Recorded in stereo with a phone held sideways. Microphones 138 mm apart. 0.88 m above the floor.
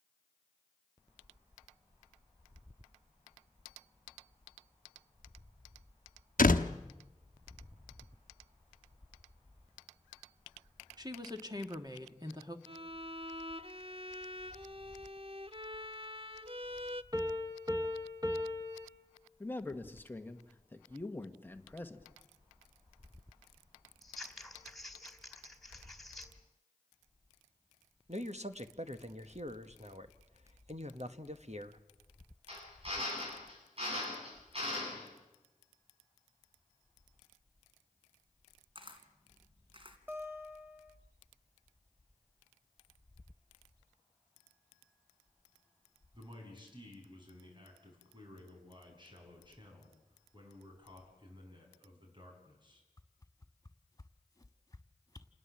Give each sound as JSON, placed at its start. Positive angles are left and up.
{"t": 6.4, "sound": "a door slam", "side_deg": 75, "distance_m": 1.0}
{"t": 11.0, "sound": "a woman speaking", "side_deg": -30, "distance_m": 1.5}
{"t": 12.7, "sound": "a violin", "side_deg": -45, "distance_m": 0.7}
{"t": 17.1, "sound": "a piano", "side_deg": -30, "distance_m": 2.5}
{"t": 19.4, "sound": "a man speaking", "side_deg": 15, "distance_m": 1.4}
{"t": 24.0, "sound": "scissors", "side_deg": 0, "distance_m": 2.0}
{"t": 28.1, "sound": "a man speaking", "side_deg": -55, "distance_m": 1.2}
{"t": 32.5, "sound": "a drill", "side_deg": -45, "distance_m": 9.0}
{"t": 38.8, "sound": "a camera shutter", "side_deg": -40, "distance_m": 2.5}
{"t": 40.1, "sound": "a guitar", "side_deg": -15, "distance_m": 2.5}
{"t": 46.1, "sound": "a man speaking", "side_deg": -35, "distance_m": 6.5}
{"t": 53.0, "sound": "a whoosh", "side_deg": 25, "distance_m": 1.1}